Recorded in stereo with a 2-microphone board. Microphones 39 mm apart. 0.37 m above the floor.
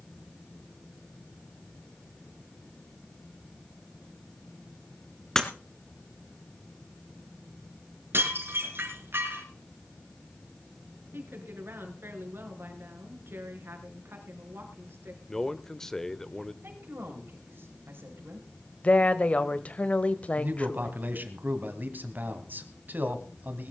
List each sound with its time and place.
5.3 s breaking glass: 15° left (ahead or behind), 1.9 m
8.1 s dishes clattering: 75° right (ahead or behind), 4 m
11.1 s a woman speaking: 75° right (ahead or behind), 4 m
15.3 s a man speaking: 15° left (ahead or behind), 0.9 m
16.6 s a woman speaking: 80° right, 5.5 m
18.8 s a woman speaking: 35° left (ahead or behind), 1.2 m
20.4 s a man speaking: 50° right (ahead or behind), 2.5 m